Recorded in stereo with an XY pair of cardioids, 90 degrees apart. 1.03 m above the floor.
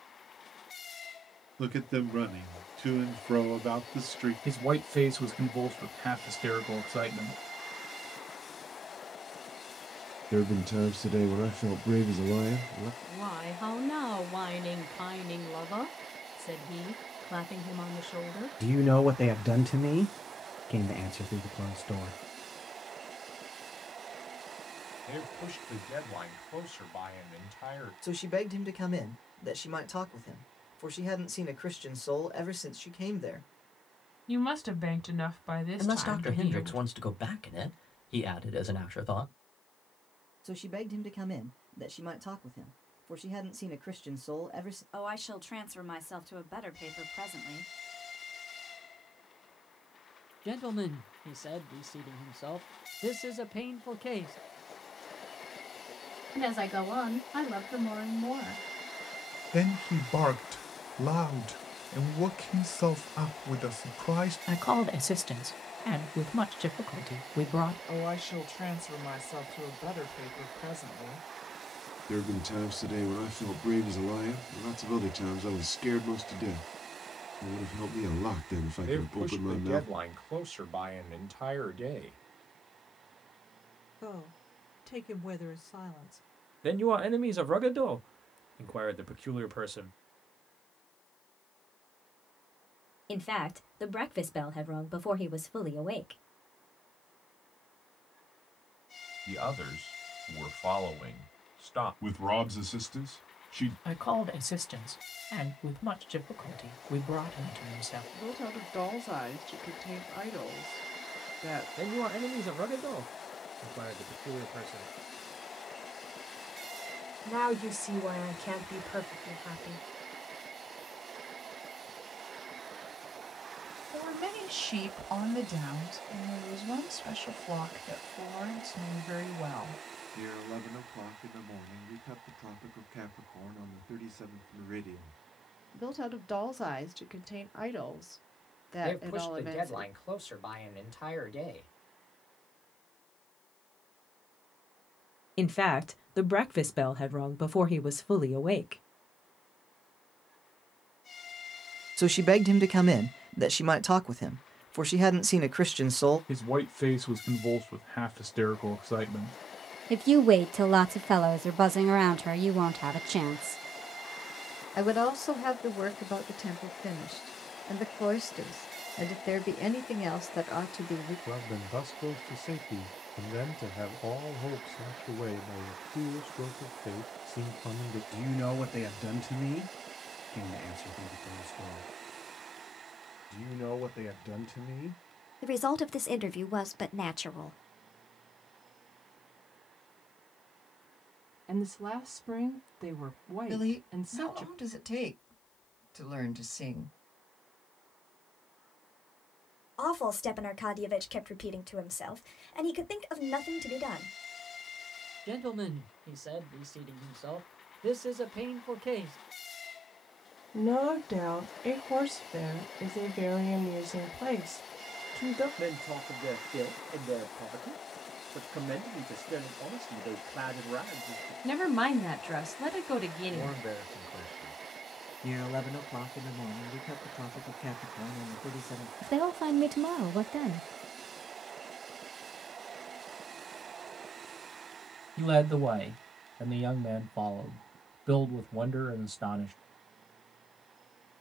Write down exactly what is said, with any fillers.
Look at them running to and fro about the street. His white face was convulsed with half-hysterical excitement. There have been times today when I felt brave as a lion. Why, how now, whining, pining lover, said he, clapping him on the shoulder. Do you know what they have done to me? Came the answer through the closed door. They have pushed the deadline closer by an entire... So she begged him to come in, that she might talk with him, for she hadn't seen a Christian soul ever since she came there. You must have banked enough by this Unless time. Unless Doctor Hendricks wants to go back in it, he added as an afterthought. So she begged him to come in, that she might talk with him, for she hadn't seen a Christian soul ever since... Oh, I shall transfer myself to a better paper presently. Gentlemen, he said, reseating himself, this is a painful case. And as I go on, I love her more and more. Then he barked, loud, and woke himself up with a surprise. I called assistance, and with much difficulty we brought... Oh, I shall transfer myself to a better paper presently. There have been times today when I felt brave as a lion, and lots of other times I was scared most to death. It would have helped me a lot then if I could have opened my mouth. They've pushed the deadline closer by an entire day. Oh, take him where there is silence. Then you are enemies of Ruggedo? Inquired the peculiar person. In fact, the breakfast bell had rung before he was fully awake. The others, who were following, stopped. With Rob's assistance, she... I called assistance, and with much difficulty, we brought him to himself. Built out of doll's eyes to contain idols. That... Then you are enemies of Ruggedo? Inquired the peculiar person. Now you see why I can't be perfectly happy. There were many sheep on the downs, and there was one special flock that Florence knew very well. Near eleven o'clock in the morning, we cut the Tropic of Capricorn on the thirty-seventh meridian. Built out of doll's eyes to contain idols. That They've pushed the deadline closer by an entire day. In fact, the breakfast bell had rung before he was fully awake. So she begged him to come in, that she might talk with him, for she hadn't seen a Christian soul. His white face was convulsed with half-hysterical excitement. If you wait till lots of fellows are buzzing around her, you won't have a chance. I would also have the work about the temple finished, and the cloisters, and if there be anything else that ought to be... Well, then thus goes to safety, and then to have all hope snatched away by a cruel stroke of fate seemed unending. Do you know what they have done to me? Came the answer from the closed door. Do you know what they have done to me? The result of this interview was but natural. And this last spring, they were white. Billy, and such how long does it take to learn to sing? Awful, Stepan Arkadyevich kept repeating to himself, and he could think of nothing to be done. Gentlemen, he said, reseating himself, this is a painful case. No doubt, a horse fair is a very amusing place. Two men talk of their filth and their poverty, but commend me for sterling honesty, though clad in rags. Never mind that dress. Let it go to Guinea. More embarrassing question. Near eleven o'clock in the morning, we cut the Tropic of Capricorn on the thirty-seventh. If they all find me tomorrow, what then? He led the way, and the young man followed, filled with wonder and astonishment.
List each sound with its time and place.
1.6 s a man speaking: 70° right, 0.9 m
4.5 s a man speaking: 40° right, 1.1 m
10.3 s a man speaking: 25° right, 0.6 m
13.0 s a woman speaking: 5° left, 0.8 m
18.6 s a man speaking: 15° left, 0.5 m
25.1 s a man speaking: 60° left, 1.4 m
28.0 s a man speaking: 50° left, 1.3 m
34.3 s a woman speaking: 10° left, 1.7 m
35.8 s a man speaking: 65° left, 1.3 m
40.4 s a man speaking: 20° right, 0.7 m
44.9 s a woman speaking: 15° left, 1.2 m
50.5 s a man speaking: 35° left, 0.7 m
56.4 s a woman speaking: 25° left, 1.6 m
59.5 s a man speaking: 60° left, 0.9 m
64.5 s a woman speaking: 30° left, 0.8 m
67.9 s a woman speaking: 40° left, 1.2 m
72.1 s a man speaking: 5° left, 1.5 m
78.9 s a man speaking: 45° right, 1.1 m
84.0 s a woman speaking: 45° left, 1.2 m
86.6 s a man speaking: 55° right, 0.7 m
93.1 s a woman speaking: 35° left, 1.3 m
99.3 s a man speaking: 15° left, 1.7 m
102.0 s a man speaking: 15° left, 1.8 m
103.8 s a woman speaking: 65° left, 1.1 m
108.1 s a woman speaking: 10° left, 1.2 m
111.8 s a man speaking: 40° right, 0.6 m
117.2 s a woman speaking: 15° left, 1.6 m
123.9 s a woman speaking: 65° right, 1.3 m
130.2 s a man speaking: 65° right, 0.9 m
135.7 s a woman speaking: 5° left, 1.0 m
138.8 s a man speaking: 35° left, 1.4 m
145.4 s a woman speaking: 40° left, 0.9 m
152.0 s a man speaking: 30° right, 0.5 m
156.3 s a man speaking: 10° left, 0.6 m
159.9 s a woman speaking: 65° right, 0.6 m
164.8 s a woman speaking: 60° left, 0.8 m
171.3 s a man speaking: 40° left, 0.6 m
178.1 s a man speaking: 10° left, 1.0 m
183.3 s a man speaking: 55° left, 0.8 m
185.4 s a woman speaking: 50° left, 0.6 m
191.5 s a woman speaking: 35° right, 0.9 m
193.5 s a woman speaking: 20° left, 1.7 m
199.8 s a woman speaking: 60° left, 1.3 m
205.3 s a man speaking: 60° right, 1.1 m
210.5 s a woman speaking: 5° left, 1.2 m
215.6 s a man speaking: 60° right, 0.8 m
221.4 s a woman speaking: 5° left, 1.5 m
223.3 s a man speaking: 5° left, 1.2 m
225.2 s a man speaking: 30° left, 0.9 m
229.0 s a woman speaking: 70° right, 0.5 m
235.2 s a man speaking: 30° right, 1.1 m